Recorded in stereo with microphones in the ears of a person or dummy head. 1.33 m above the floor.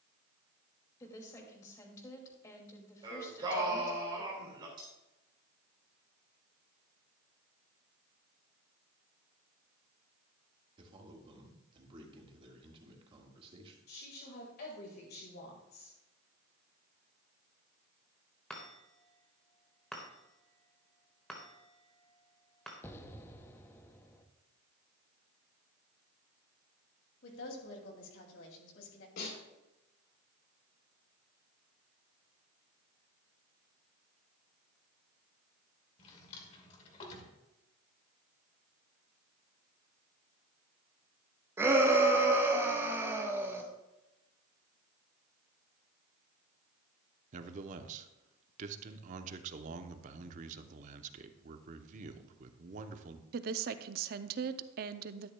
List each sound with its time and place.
1.0 s a woman speaking: 15° left (ahead or behind), 2.5 m
3.0 s singing: 20° right (ahead or behind), 3.5 m
4.8 s cutlery clinking: 25° right (ahead or behind), 5.5 m
10.8 s a man speaking: 30° right (ahead or behind), 1.7 m
13.9 s a woman speaking: 60° left (ahead or behind), 1.9 m
18.5 s a chime: 5° left (ahead or behind), 1.4 m
22.8 s an explosion: 15° left (ahead or behind), 0.7 m
27.2 s a woman speaking: 70° left (ahead or behind), 2.5 m
29.2 s a snare drum: 60° left (ahead or behind), 4.5 m
36.0 s a drawer: 40° left (ahead or behind), 1.8 m
41.6 s a shout: 15° right (ahead or behind), 1.2 m
47.3 s a man speaking: 45° right (ahead or behind), 0.8 m
53.3 s a woman speaking: 50° right (ahead or behind), 0.6 m